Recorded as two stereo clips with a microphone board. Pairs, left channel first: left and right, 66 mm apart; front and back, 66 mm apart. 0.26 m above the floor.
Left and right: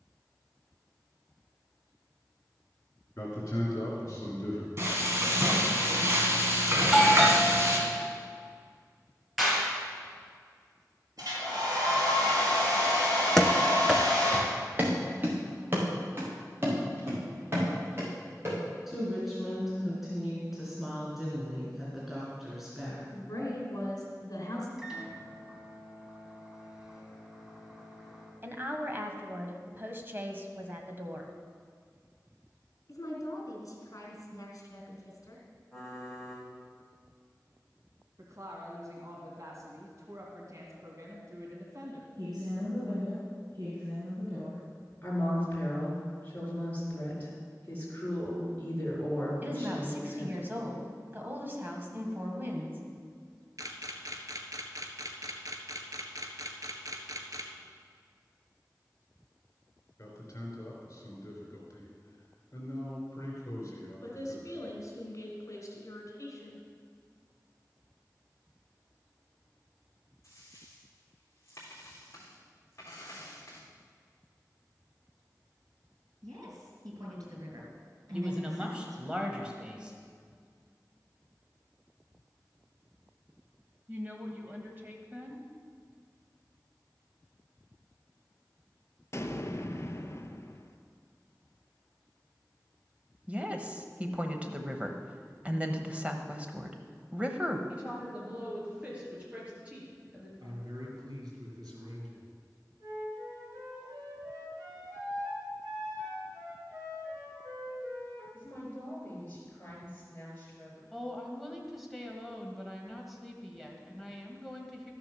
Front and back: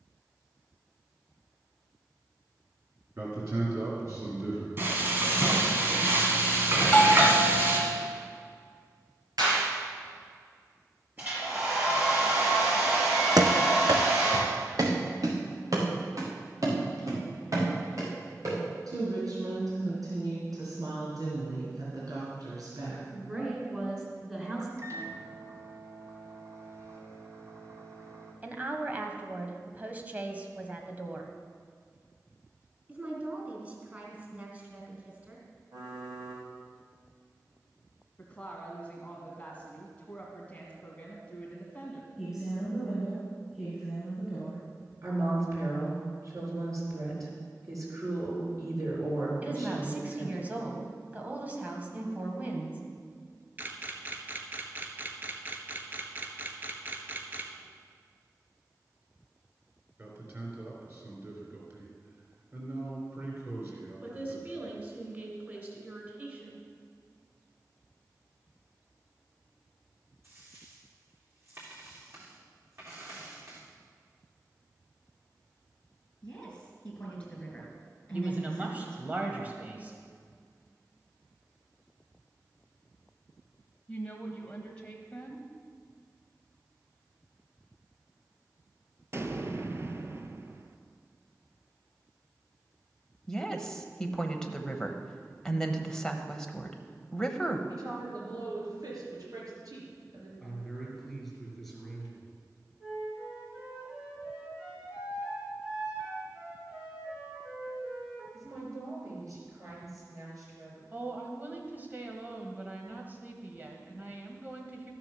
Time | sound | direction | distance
3.2 | a man speaking | 140° left | 2.5 m
4.8 | frying | 130° right | 2 m
6.8 | a doorbell | 30° right | 1.5 m
9.4 | a clap | straight behind | 4.5 m
11.2 | a hair dryer | 120° right | 5.5 m
13.4 | running footsteps | 175° left | 1.0 m
18.9 | a woman speaking | 175° right | 3.5 m
23.1 | a woman speaking | 120° left | 2.5 m
24.8 | a microwave | 170° right | 2 m
28.4 | a woman speaking | 130° right | 1.3 m
32.9 | a woman speaking | 120° left | 3.5 m
35.7 | typing on a keyboard | straight behind | 5 m
38.2 | a woman speaking | 65° right | 1.9 m
42.2 | a woman speaking | 100° right | 4.5 m
45.0 | a woman speaking | 150° left | 4.5 m
49.4 | a woman speaking | 130° right | 2.0 m
53.6 | a camera shutter | 120° right | 1.1 m
60.0 | a man speaking | 130° left | 3.5 m
64.0 | a woman speaking | 125° left | 3 m
70.2 | a dropped coin | 135° left | 3.5 m
76.2 | a woman speaking | 75° right | 3.5 m
78.1 | a man speaking | 150° right | 1.4 m
83.9 | a woman speaking | 60° right | 1.2 m
89.1 | an explosion | 135° left | 0.8 m
93.3 | a woman speaking | 60° right | 1.0 m
97.7 | a woman speaking | 160° right | 4 m
100.4 | a man speaking | 85° right | 4 m
102.8 | a flute | 110° right | 4 m
108.3 | a woman speaking | 150° left | 4.5 m
110.9 | a woman speaking | straight behind | 1.6 m